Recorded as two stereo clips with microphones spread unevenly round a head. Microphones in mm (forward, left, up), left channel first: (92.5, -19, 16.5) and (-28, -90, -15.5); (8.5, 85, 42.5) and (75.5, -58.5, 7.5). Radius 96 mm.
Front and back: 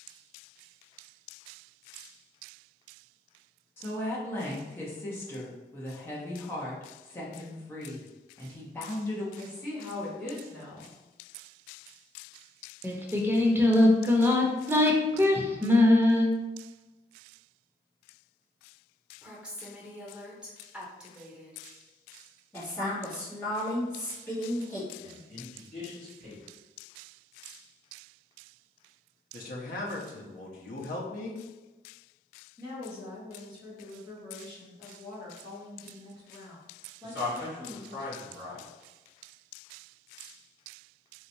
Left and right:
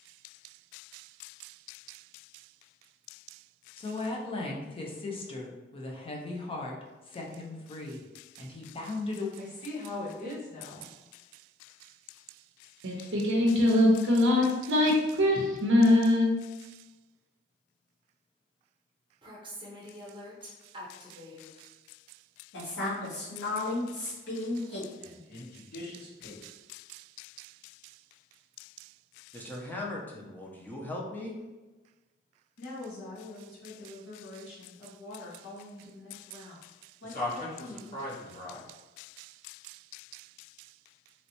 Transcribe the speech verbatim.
So at length his sister, with a heavy heart, set him free, and he bounded away. I see how it is now. It's beginning to look a lot like Christmas. Proximity alert activated. The sound of snarling, spinning apron. Injudicious paper. Mister Hammerton, won't you help me? Now as I will insert the reverberations of water falling to the next round. Like Sergeant was surprised and cried.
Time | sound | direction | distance
3.8 | a woman speaking | 120° left | 0.6 m
9.4 | a woman speaking | 70° left | 1.7 m
12.8 | singing | 65° right | 0.6 m
19.2 | a woman speaking | 85° right | 0.6 m
22.5 | a woman speaking | 110° left | 1.6 m
25.0 | a man speaking | 90° left | 1.2 m
29.3 | a man speaking | 30° left | 0.7 m
32.6 | a woman speaking | 120° left | 1.4 m
37.0 | a man speaking | 80° left | 1.4 m